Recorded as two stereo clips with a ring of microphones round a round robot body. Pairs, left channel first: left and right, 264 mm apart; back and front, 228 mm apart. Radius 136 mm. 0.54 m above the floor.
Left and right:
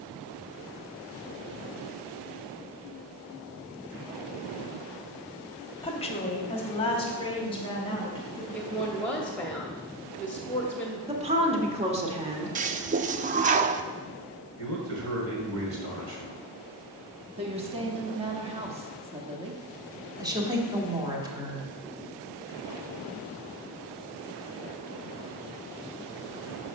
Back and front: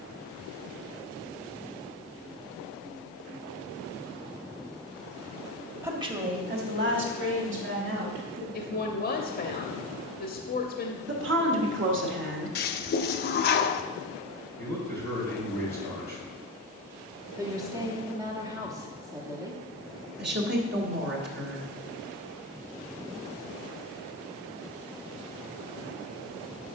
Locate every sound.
5.8 s a woman speaking: 65° left, 1.2 m; by 8.4 s 20° left, 4 m
8.5 s a woman speaking: 170° left, 1.0 m
11.1 s a woman speaking: 25° right, 1.4 m
12.6 s a toilet flushing: 145° right, 0.5 m
14.6 s a man speaking: 55° right, 2.5 m
17.4 s a woman speaking: 55° right, 1.1 m
20.2 s a woman speaking: 20° right, 1.7 m